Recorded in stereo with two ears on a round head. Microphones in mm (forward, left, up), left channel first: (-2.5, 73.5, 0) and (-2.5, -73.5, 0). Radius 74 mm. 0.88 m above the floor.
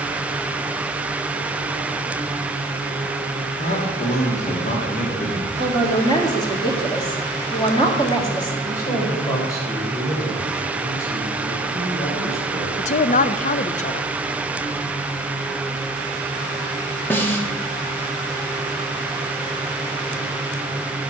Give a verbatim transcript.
Although your nose is ridiculous, you are not the best listener. The two had not encountered each other.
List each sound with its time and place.
3.6 s a man speaking: 45° left (ahead or behind), 2.5 m
5.6 s a man speaking: 25° left (ahead or behind), 2 m
8.7 s a man speaking: 20° left (ahead or behind), 4 m
12.8 s a woman speaking: 45° left (ahead or behind), 0.6 m
17.1 s a snare drum: 15° left (ahead or behind), 1.1 m